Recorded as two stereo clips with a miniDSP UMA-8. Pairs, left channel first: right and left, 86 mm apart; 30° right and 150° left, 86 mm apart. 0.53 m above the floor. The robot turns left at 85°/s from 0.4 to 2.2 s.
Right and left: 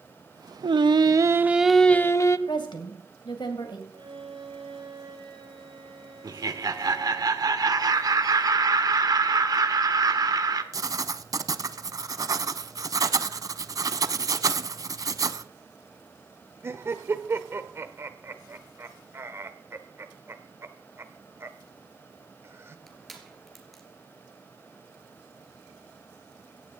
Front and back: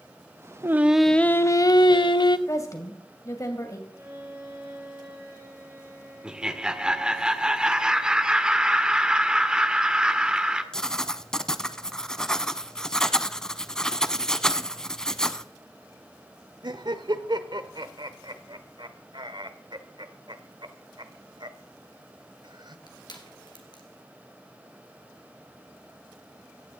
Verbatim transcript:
Preston, November eighth.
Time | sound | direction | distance
0.6 | singing | 95° left | 0.6 m
2.5 | a woman speaking | 80° right | 2.5 m
3.9 | a violin | 85° left | 9.5 m
6.2 | laughter | 75° left | 1.4 m
10.7 | writing | 50° left | 0.7 m
16.6 | laughter | 145° left | 1.4 m
22.9 | crushing | straight ahead | 2.5 m